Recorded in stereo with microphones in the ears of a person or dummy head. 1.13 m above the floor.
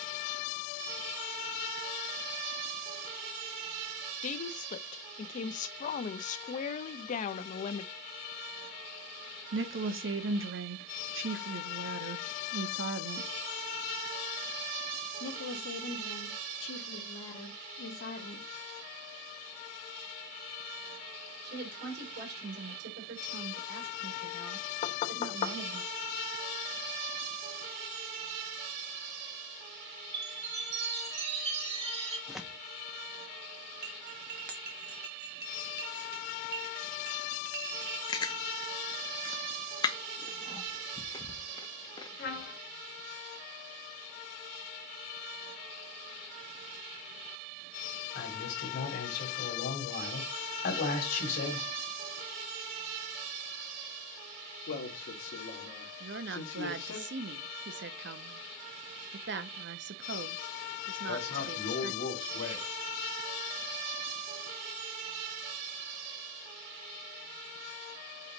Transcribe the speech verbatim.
Davy slipped and came sprawling squarely down on the lemon. Nicholas ate and drank, chiefly the latter, in silence. Nicholas ate and drank, chiefly the latter, in silence. She had twenty questions on the tip of her tongue to ask Mister Bell, but not one of them. Agnes did not answer for a long while. At last she said, "Well, said Sir Lionel, you're not glad to see me," he said calmly. "But that, I suppose, is not That's not the expected. Old wolf's way."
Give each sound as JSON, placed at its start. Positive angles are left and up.
{"t": 4.2, "sound": "a woman speaking", "side_deg": 45, "distance_m": 0.5}
{"t": 9.5, "sound": "a woman speaking", "side_deg": -60, "distance_m": 0.9}
{"t": 15.2, "sound": "a woman speaking", "side_deg": 75, "distance_m": 2.5}
{"t": 21.4, "sound": "a woman speaking", "side_deg": -75, "distance_m": 3.0}
{"t": 24.8, "sound": "knocking", "side_deg": 45, "distance_m": 0.7}
{"t": 30.1, "sound": "a chime", "side_deg": -45, "distance_m": 2.5}
{"t": 32.3, "sound": "tearing paper", "side_deg": 5, "distance_m": 0.5}
{"t": 33.8, "sound": "cutlery clinking", "side_deg": -60, "distance_m": 0.7}
{"t": 38.1, "sound": "chewing", "side_deg": 25, "distance_m": 0.7}
{"t": 42.2, "sound": "a trumpet", "side_deg": 60, "distance_m": 0.9}
{"t": 48.1, "sound": "a man speaking", "side_deg": 65, "distance_m": 3.0}
{"t": 54.7, "sound": "a man speaking", "side_deg": 70, "distance_m": 2.5}
{"t": 56.0, "sound": "a woman speaking", "side_deg": -55, "distance_m": 0.7}
{"t": 61.1, "sound": "a man speaking", "side_deg": 70, "distance_m": 3.0}